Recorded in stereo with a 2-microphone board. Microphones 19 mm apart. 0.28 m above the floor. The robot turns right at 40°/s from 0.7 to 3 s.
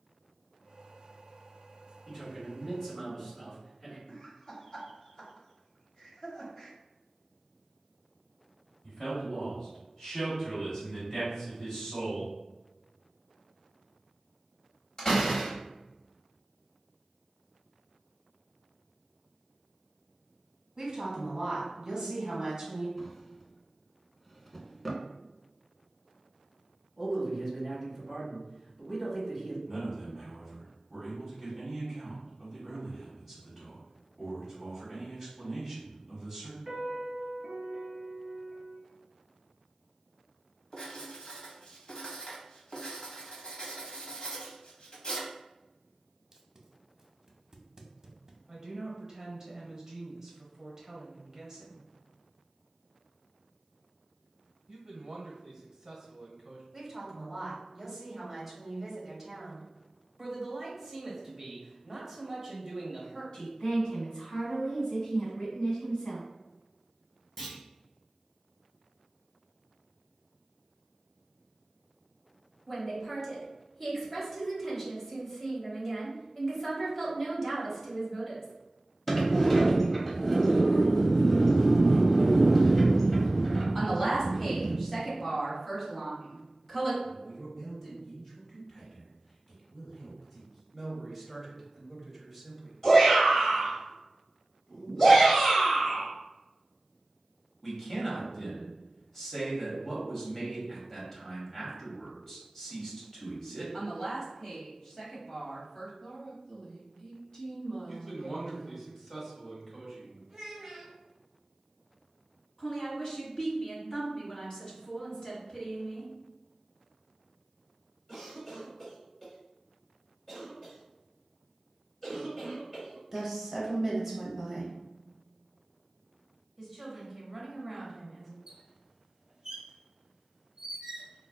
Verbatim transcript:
He took an immense amount of stuff and... He felt lost, shelterless in the depths of his soul. We've taught them a lot. You'll see how much when you... Ogilvy has been acting for Barton, but we don't think that he... None of them, however, were able to give any account of the early habits of the dog, or to offer any explanation of the serpent. I do not pretend to Emma's genius for foretelling and guessing. You've been wonderfully successful in coaching. We've taught them a lot. You'll see how much when you visit their town. For the delight seemeth to be, not so much in doing the hurt. He thanked him as heartily as if he had written it himself. When they parted, he expressed his intention of soon seeing them again, and Cassandra felt no doubt as to his motives. On the last page, second bar, first line, color... Melbury started and looked at her simply. We cannot then say that what was made at that time afterwards ceased to exist. On the last page, second bar, first bar of the late eighteen months. You've been wonderfully successful in coaching. Only I wish you'd beat me and thump me when I'm such a fool instead of pitying me. Thus several minutes went by. His children came running around him as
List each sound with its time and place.
2.0 s a man speaking: straight ahead, 1.9 m; by 4.0 s 40° left, 1.9 m
4.1 s laughter: 35° left (ahead or behind), 1.2 m
8.8 s a man speaking: 20° left (ahead or behind), 1.5 m
15.0 s a door slam: 35° left (ahead or behind), 1.1 m
20.8 s a woman speaking: 30° right (ahead or behind), 1.4 m
23.0 s a drawer: 5° left (ahead or behind), 0.6 m
27.0 s a man speaking: 15° left (ahead or behind), 1.8 m
29.7 s a man speaking: 10° left (ahead or behind), 1.1 m
36.6 s a piano: 10° right (ahead or behind), 1.0 m
40.7 s writing: 50° left (ahead or behind), 0.9 m
46.3 s tape being pulled: 20° right (ahead or behind), 0.5 m
48.5 s a woman speaking: 30° right (ahead or behind), 1.0 m
54.7 s a man speaking: 30° right (ahead or behind), 1.1 m
56.7 s a woman speaking: centre (ahead or behind), 1.2 m
60.2 s a man speaking: 15° right (ahead or behind), 1.0 m
63.3 s a woman speaking: 45° left (ahead or behind), 1.5 m
67.4 s a clunk: 20° left (ahead or behind), 1.3 m
72.7 s a woman speaking: 10° left (ahead or behind), 1.1 m
79.1 s a sliding door: 15° left (ahead or behind), 0.8 m
83.8 s a woman speaking: 15° left (ahead or behind), 1.5 m
87.0 s a man speaking: 10° left (ahead or behind), 1.7 m
90.7 s a man speaking: 5° left (ahead or behind), 1.0 m
92.8 s a shout: 15° left (ahead or behind), 1.5 m
97.6 s a man speaking: 20° left (ahead or behind), 1.2 m
103.7 s a woman speaking: 30° left (ahead or behind), 1.4 m
106.0 s a woman speaking: 40° left (ahead or behind), 1.1 m
107.9 s a man speaking: 20° left (ahead or behind), 1.0 m
110.3 s a child speaking: 5° right (ahead or behind), 1.0 m
112.6 s a woman speaking: 45° left (ahead or behind), 1.9 m
118.1 s a cough: 30° left (ahead or behind), 1.5 m
123.1 s a woman speaking: 15° right (ahead or behind), 1.0 m
126.6 s a woman speaking: centre (ahead or behind), 1.1 m
128.5 s a squeak: 35° right (ahead or behind), 0.6 m